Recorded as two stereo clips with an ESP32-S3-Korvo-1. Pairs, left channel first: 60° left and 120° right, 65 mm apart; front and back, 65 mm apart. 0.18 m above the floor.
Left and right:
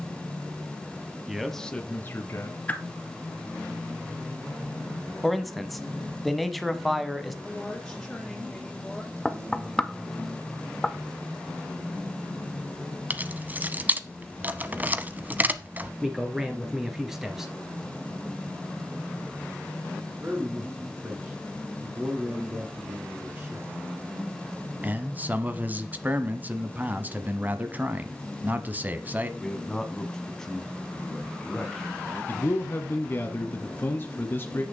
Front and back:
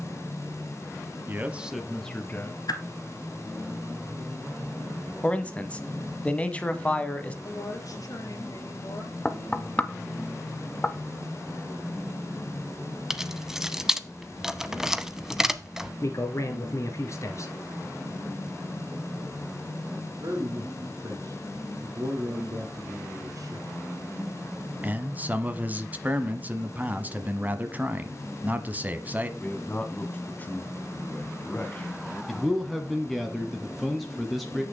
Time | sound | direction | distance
1.3 | a man speaking | 160° left | 1.4 m
2.7 | a whoosh | 5° right | 1.7 m
5.2 | a man speaking | 25° right | 1.2 m
7.4 | a woman speaking | 20° right | 4 m
9.2 | knocking | 5° right | 0.9 m
13.1 | keys jangling | 105° right | 0.8 m
16.0 | a man speaking | 35° right | 2.5 m
20.2 | a man speaking | 170° right | 2.5 m
24.8 | a man speaking | 150° right | 1.3 m
29.4 | a man speaking | 10° right | 1.7 m
32.3 | a man speaking | 85° left | 1.4 m